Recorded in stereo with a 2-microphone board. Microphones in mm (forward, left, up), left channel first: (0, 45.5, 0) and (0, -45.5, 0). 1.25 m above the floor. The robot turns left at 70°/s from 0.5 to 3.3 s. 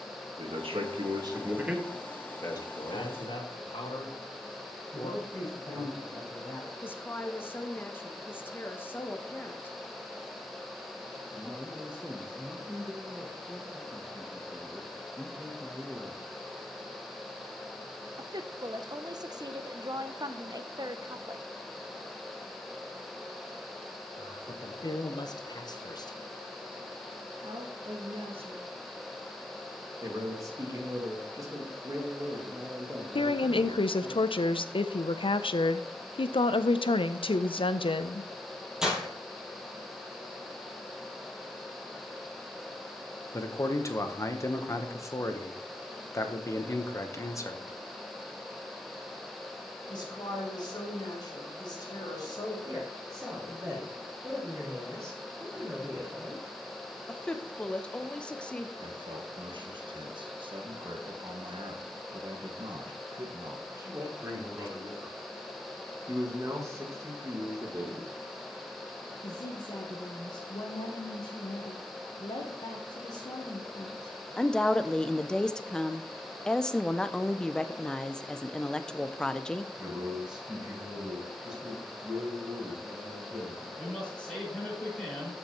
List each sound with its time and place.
0.4 s a man speaking: 80° right, 1.5 m; by 3.2 s 90° left, 1.5 m
2.9 s a man speaking: 70° left (ahead or behind), 1.7 m
4.9 s a man speaking: 40° left (ahead or behind), 5.5 m
6.8 s a woman speaking: 25° left (ahead or behind), 0.9 m
11.3 s a man speaking: 15° right (ahead or behind), 1.0 m
18.2 s a woman speaking: 45° right (ahead or behind), 0.6 m
24.2 s a man speaking: 50° left (ahead or behind), 0.9 m
27.4 s a woman speaking: 90° right, 1.5 m
30.0 s a man speaking: 35° right (ahead or behind), 1.8 m
33.1 s a woman speaking: 70° left (ahead or behind), 0.5 m
38.8 s breaking glass: 10° right (ahead or behind), 3 m
43.3 s a man speaking: 35° left (ahead or behind), 1.0 m
49.9 s a woman speaking: 50° left (ahead or behind), 4 m
52.7 s a woman speaking: 35° right (ahead or behind), 2.5 m
57.1 s a woman speaking: 15° left (ahead or behind), 0.7 m
58.8 s a man speaking: 60° right (ahead or behind), 1.4 m
63.8 s a man speaking: 35° right (ahead or behind), 4 m
66.1 s a man speaking: 30° right (ahead or behind), 1.7 m
69.2 s a woman speaking: 45° left (ahead or behind), 1.3 m
74.4 s a woman speaking: 10° left (ahead or behind), 0.5 m
79.8 s a man speaking: 5° right (ahead or behind), 6 m
83.8 s a man speaking: 10° left (ahead or behind), 5.5 m